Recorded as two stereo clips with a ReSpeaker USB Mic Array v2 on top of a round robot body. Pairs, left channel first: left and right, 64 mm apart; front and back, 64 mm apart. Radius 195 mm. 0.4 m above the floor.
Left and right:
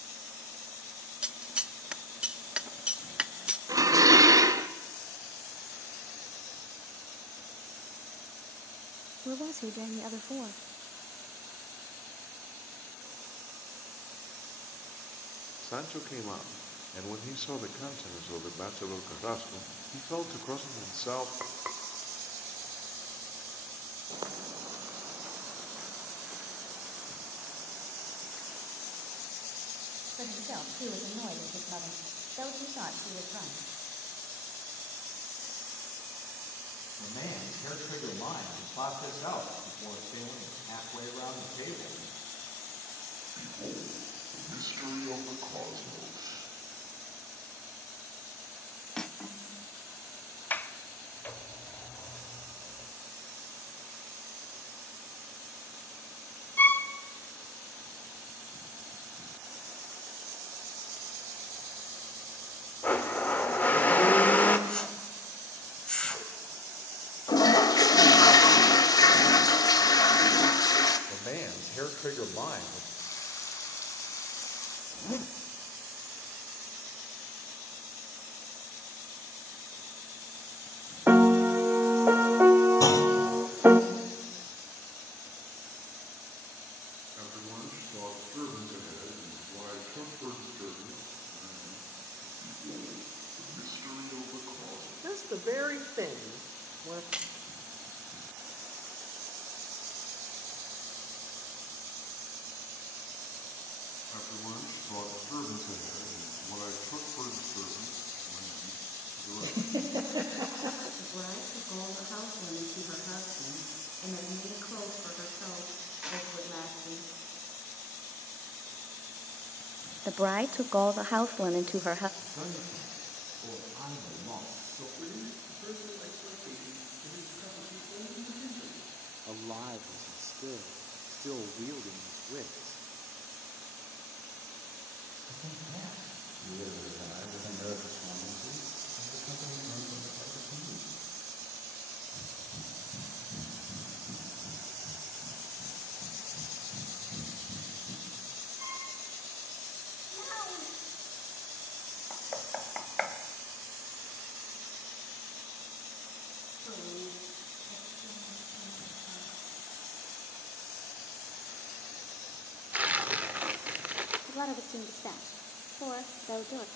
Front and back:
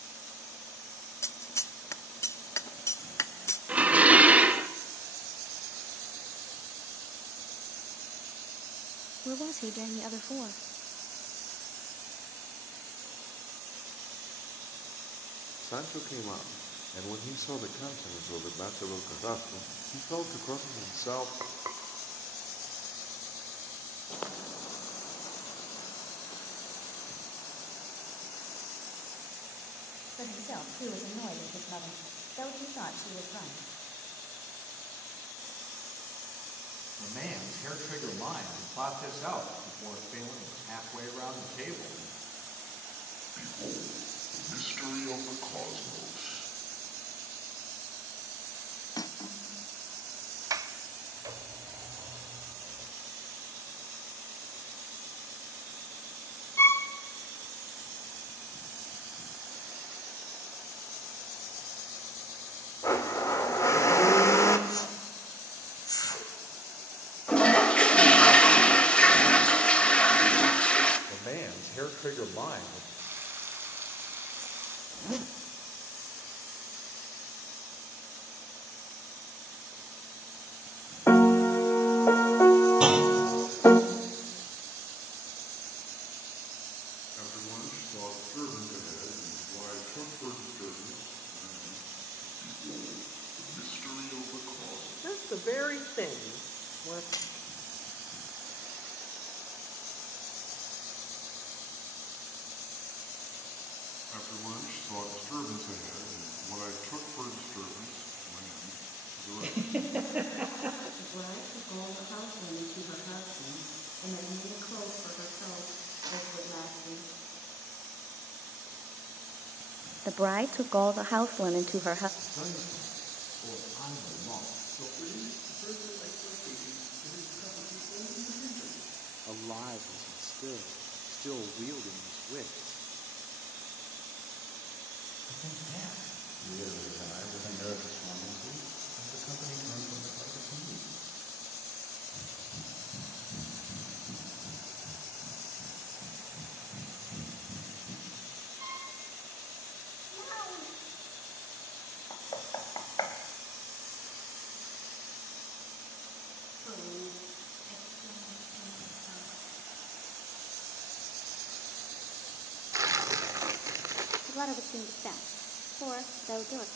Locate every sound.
1.2 s scissors: 20° right, 0.9 m
3.7 s dishes clattering: 110° right, 1.1 m
9.2 s a woman speaking: 95° right, 0.9 m
15.6 s a man speaking: 20° left, 2 m
21.4 s frying: 155° right, 2.5 m
24.1 s footsteps: 75° right, 0.8 m; by 29.3 s 5° right, 6 m
30.2 s a woman speaking: 40° right, 3 m
37.0 s a man speaking: 90° left, 5.5 m
43.4 s a man speaking: 90° right, 4 m
49.0 s cutlery clinking: 10° left, 0.8 m
50.5 s a sliding door: 155° left, 0.9 m
56.6 s a violin: 40° left, 1.7 m
62.8 s a blender: 30° left, 2.5 m
64.7 s a whoosh: 15° left, 2.5 m
67.3 s a toilet flushing: 75° left, 1.4 m
71.1 s a man speaking: 45° left, 3 m
73.0 s frying: 125° left, 3.5 m
74.9 s a zipper: 105° left, 1.6 m
81.1 s a piano: 40° right, 1.6 m
82.8 s a clunk: 105° left, 1.9 m
87.2 s a man speaking: 45° right, 8.5 m
92.4 s a man speaking: 70° right, 6 m
95.0 s a woman speaking: 55° right, 2 m
97.1 s keys jangling: 15° right, 2.5 m
104.1 s a man speaking: 80° left, 4.5 m
109.4 s a giggle: 105° right, 5.5 m
111.0 s a woman speaking: 20° left, 6 m
116.0 s a dropped coin: 165° right, 6 m
120.0 s a woman speaking: 140° right, 1.2 m
122.2 s a man speaking: 40° right, 4 m
125.0 s a man speaking: 35° right, 9.5 m
129.3 s a man speaking: 100° right, 1.6 m
135.2 s a man speaking: 75° right, 4 m
142.1 s breathing: 5° right, 6.5 m
148.6 s a violin: 135° right, 3.5 m
150.1 s a child speaking: 30° left, 4 m
152.1 s knocking: 5° left, 1.9 m
156.6 s a woman speaking: 80° left, 6 m
162.7 s tearing paper: 155° right, 1.7 m
164.3 s a woman speaking: 65° left, 1.8 m